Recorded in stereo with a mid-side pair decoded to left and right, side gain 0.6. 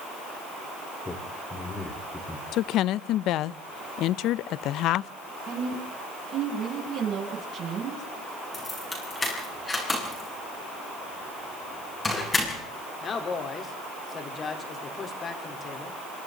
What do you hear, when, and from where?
1.1 s a man speaking: 20° left, 4.5 m
2.5 s a woman speaking: 65° left, 0.7 m
5.5 s a woman speaking: 45° right, 8.5 m
8.5 s keys jangling: 20° left, 8 m
13.0 s a man speaking: 35° left, 4 m